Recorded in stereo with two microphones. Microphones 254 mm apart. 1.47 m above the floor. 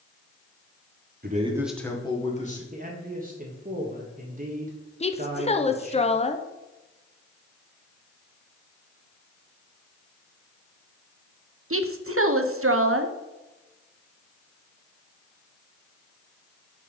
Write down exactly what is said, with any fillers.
Today this temple with the The envious informer, indeed, Keep died still, of sh Estralla! Keep still, Estralla!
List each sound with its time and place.
1.2 s a man speaking: 40° right (ahead or behind), 0.9 m; by 2.6 s 30° left (ahead or behind), 2 m
2.7 s a man speaking: 35° right (ahead or behind), 1.1 m
5.0 s a woman speaking: 25° left (ahead or behind), 0.5 m
11.7 s a woman speaking: 60° right (ahead or behind), 0.6 m